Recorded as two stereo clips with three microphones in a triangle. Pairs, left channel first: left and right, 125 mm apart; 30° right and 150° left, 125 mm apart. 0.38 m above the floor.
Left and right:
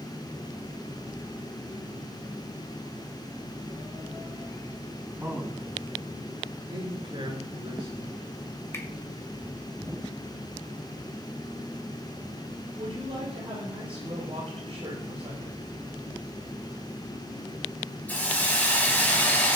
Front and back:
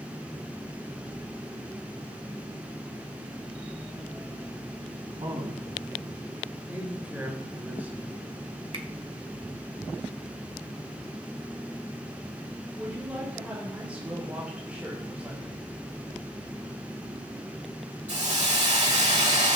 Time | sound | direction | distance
5.2 | a man speaking | 160° right | 2.5 m
6.7 | a man speaking | 135° right | 5.5 m
8.7 | a finger snap | 150° left | 1.5 m
12.8 | a woman speaking | 130° right | 7 m
18.1 | a hiss | 165° left | 4.5 m